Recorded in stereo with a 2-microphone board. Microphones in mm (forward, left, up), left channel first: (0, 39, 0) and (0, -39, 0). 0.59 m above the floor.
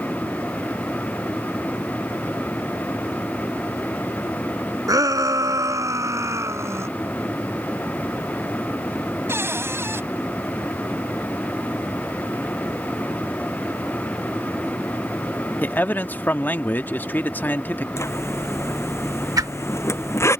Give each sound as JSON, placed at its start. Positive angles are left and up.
{"t": 4.9, "sound": "a shout", "side_deg": -50}
{"t": 9.3, "sound": "a cupboard door", "side_deg": -35}
{"t": 15.6, "sound": "a man speaking", "side_deg": 25}
{"t": 18.0, "sound": "a zipper", "side_deg": 35}
{"t": 19.4, "sound": "a whoosh", "side_deg": -50}